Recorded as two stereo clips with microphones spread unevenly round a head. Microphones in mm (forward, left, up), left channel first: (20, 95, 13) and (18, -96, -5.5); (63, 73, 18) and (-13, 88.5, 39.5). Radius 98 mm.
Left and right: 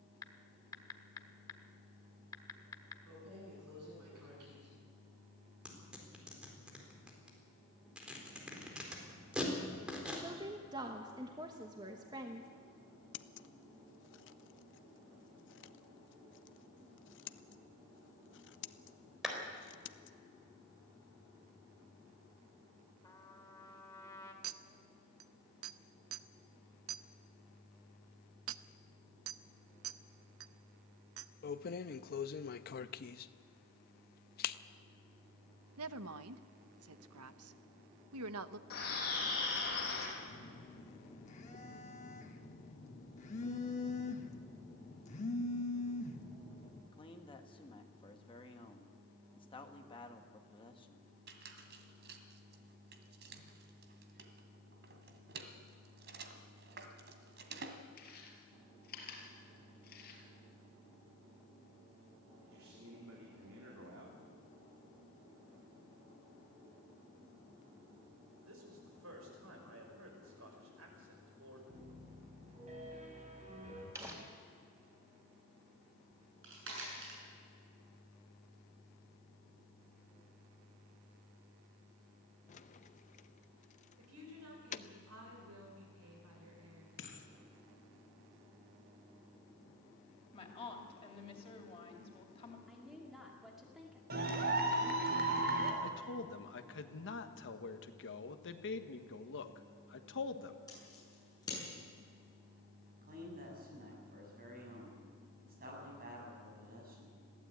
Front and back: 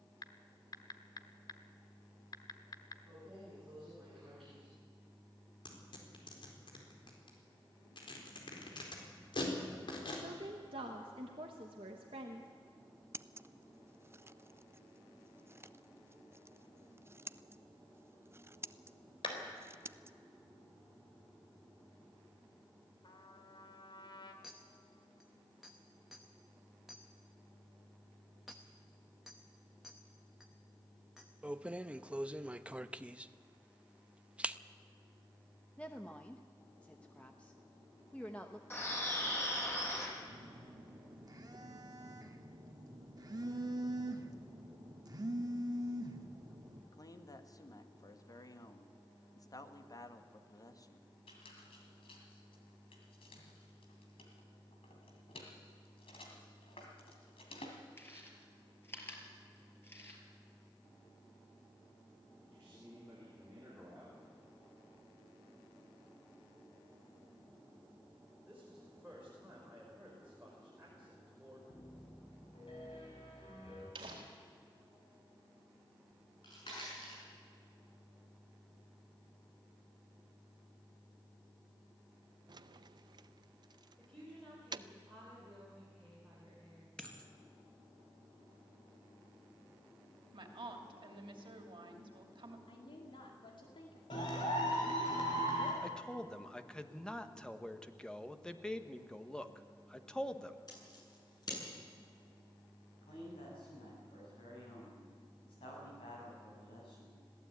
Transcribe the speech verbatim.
Okay, you're closing my car keys. Children, dogs, and horses were his friend. Opening and closing my car keys. Never mind, said Scraps. We were not looking. Claimed that sumac for his very own, stoutly battled for possession. This was the first time I had heard the Scottish accent, or... If you do not leave, I will repay by your errand. My aunt and the Miss Irvines will come. I knew not what to think of them. I told them I could not tell where to go. They bade me go look. I told them. Claimed that sumac for his very own, stoutly battled for possession.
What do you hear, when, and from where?
0.2 s typing on a keyboard: 25° left, 1.1 m
3.0 s keys jangling: 100° right, 9 m
5.7 s tearing paper: 5° right, 4 m
10.1 s a woman speaking: 160° right, 1.2 m
13.1 s scissors: 100° left, 0.6 m
19.2 s a clap: straight ahead, 4 m
23.0 s a trumpet: 20° left, 2.5 m
24.4 s a clink: 110° right, 0.6 m
31.4 s keys jangling: 110° left, 0.6 m
35.8 s a woman speaking: 90° right, 0.9 m
38.7 s a bird: 50° left, 7 m
40.2 s a phone buzzing: 145° left, 1.4 m
46.9 s a man speaking: 25° left, 1.8 m
51.3 s a squeak: 60° right, 2 m
58.0 s chewing: 50° left, 5 m
62.4 s a man speaking: 115° right, 3 m
68.5 s a man speaking: 110° right, 5.5 m
71.7 s a piano: 35° right, 4 m
74.0 s crumpling: 170° right, 3.5 m
76.1 s a crack: 70° right, 7.5 m
82.5 s keys jangling: 145° left, 0.6 m
84.0 s a woman speaking: 105° right, 4 m
87.0 s a dropped coin: 75° left, 3.5 m
90.3 s a woman speaking: 155° left, 2.5 m
92.7 s a woman speaking: straight ahead, 2 m
94.1 s a clap: 55° right, 3.5 m
95.8 s a man speaking: 65° left, 1.5 m
100.7 s scissors: 20° left, 8.5 m
103.0 s a man speaking: 45° right, 7.5 m